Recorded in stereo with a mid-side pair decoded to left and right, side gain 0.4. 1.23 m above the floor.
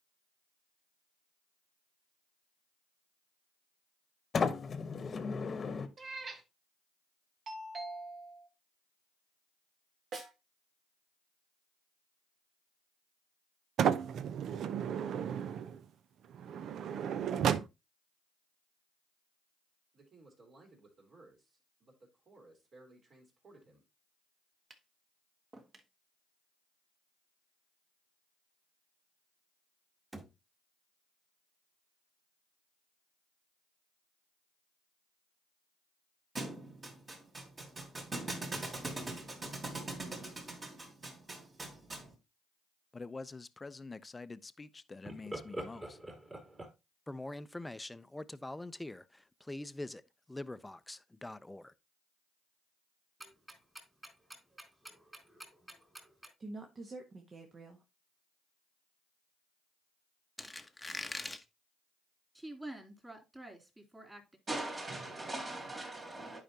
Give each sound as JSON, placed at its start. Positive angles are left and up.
{"t": 4.3, "sound": "a sliding door", "azimuth_deg": 40, "distance_m": 1.1}
{"t": 6.0, "sound": "a cat meowing", "azimuth_deg": -50, "distance_m": 1.3}
{"t": 7.5, "sound": "a doorbell", "azimuth_deg": -60, "distance_m": 2.0}
{"t": 10.1, "sound": "a snare drum", "azimuth_deg": -70, "distance_m": 2.5}
{"t": 13.8, "sound": "a sliding door", "azimuth_deg": -70, "distance_m": 0.5}
{"t": 19.9, "sound": "a man speaking", "azimuth_deg": -55, "distance_m": 3.5}
{"t": 24.7, "sound": "tapping", "azimuth_deg": -35, "distance_m": 1.5}
{"t": 30.1, "sound": "a thud", "azimuth_deg": -30, "distance_m": 1.7}
{"t": 36.4, "sound": "a thud", "azimuth_deg": -35, "distance_m": 3.0}
{"t": 42.9, "sound": "a man speaking", "azimuth_deg": 25, "distance_m": 0.6}
{"t": 45.0, "sound": "laughter", "azimuth_deg": -30, "distance_m": 3.0}
{"t": 47.1, "sound": "a man speaking", "azimuth_deg": 10, "distance_m": 0.6}
{"t": 53.2, "sound": "ticking", "azimuth_deg": -20, "distance_m": 3.5}
{"t": 56.4, "sound": "a woman speaking", "azimuth_deg": -45, "distance_m": 1.3}
{"t": 60.4, "sound": "a squeak", "azimuth_deg": 5, "distance_m": 0.9}
{"t": 62.4, "sound": "a woman speaking", "azimuth_deg": -15, "distance_m": 3.0}
{"t": 64.5, "sound": "crushing", "azimuth_deg": -40, "distance_m": 3.0}